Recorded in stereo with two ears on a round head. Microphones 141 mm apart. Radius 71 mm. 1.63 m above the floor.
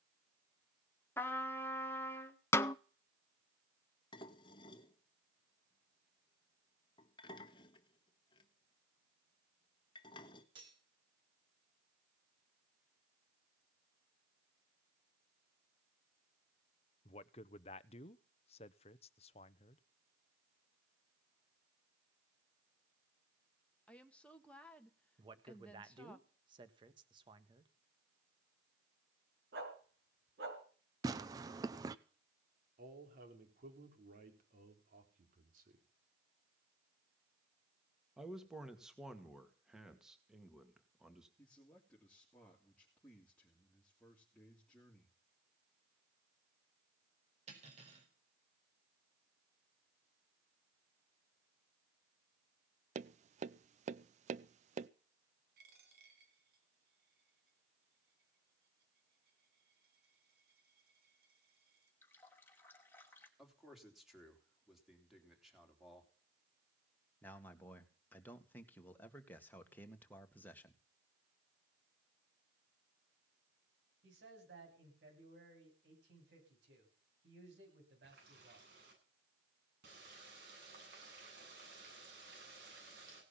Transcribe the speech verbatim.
What good would that do? Said Fritz the swineherd. I am so glad. What good and would that stop. do? Said Fritz the swineherd. All have an equivalent right of occupancy. I was born at Swanmoor, Hants, England. On dis- he selected a spot which pleased him in his first day's journey. Of course it's true, was the indignant shout of all. Now, my boy, I don't think you will ever guess how it came into our possession. He says that in February eighteen fifty-two, he used it with the best result.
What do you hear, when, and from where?
1.2 s a trumpet: 15° left (ahead or behind), 1.4 m
2.5 s a snare drum: 15° left (ahead or behind), 0.5 m
4.1 s dishes clattering: 30° left (ahead or behind), 1.3 m
10.6 s cutlery clinking: 30° right (ahead or behind), 3.5 m
17.1 s a man speaking: 40° left (ahead or behind), 0.7 m
23.9 s a woman speaking: 10° left (ahead or behind), 1.6 m
25.2 s a man speaking: 30° right (ahead or behind), 1.5 m
29.5 s a dog barking: 75° right (ahead or behind), 5 m
31.0 s tearing paper: 25° right (ahead or behind), 0.8 m
32.8 s a man speaking: 60° right (ahead or behind), 4 m
38.2 s a man speaking: 5° right (ahead or behind), 2 m
41.4 s a man speaking: 10° left (ahead or behind), 3 m
47.5 s cutlery clinking: 45° right (ahead or behind), 5 m
53.0 s tapping: 45° right (ahead or behind), 0.6 m
55.6 s a dropped coin: 65° right (ahead or behind), 3.5 m
62.0 s a running tap: 15° left (ahead or behind), 2.5 m
63.4 s a man speaking: centre (ahead or behind), 3.5 m
67.2 s a man speaking: 10° left (ahead or behind), 1.8 m
74.0 s a man speaking: 75° right (ahead or behind), 10 m
78.0 s a running tap: 70° right (ahead or behind), 10 m